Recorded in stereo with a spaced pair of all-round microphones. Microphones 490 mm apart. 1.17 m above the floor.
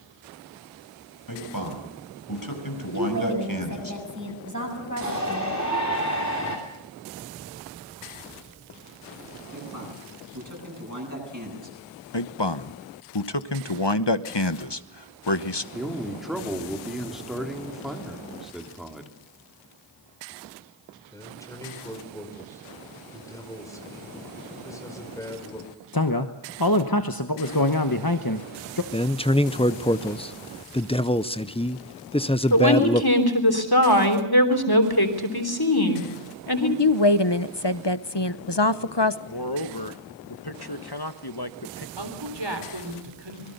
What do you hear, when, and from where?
1.3 s a man speaking: 40° left (ahead or behind), 6 m
2.9 s a woman speaking: 35° right (ahead or behind), 8 m
5.0 s a shout: 35° left (ahead or behind), 3 m
9.5 s a man speaking: 35° right (ahead or behind), 9.5 m
12.1 s a man speaking: 55° left (ahead or behind), 1.2 m
15.7 s a man speaking: centre (ahead or behind), 3 m
21.1 s a man speaking: 5° left (ahead or behind), 5.5 m
25.9 s a man speaking: 45° left (ahead or behind), 1.2 m
28.9 s a man speaking: 10° left (ahead or behind), 0.6 m
32.5 s a woman speaking: 50° left (ahead or behind), 3.5 m
36.8 s a woman speaking: 55° left (ahead or behind), 1.1 m
39.3 s a man speaking: 50° left (ahead or behind), 1.4 m
42.0 s a woman speaking: 60° right (ahead or behind), 4 m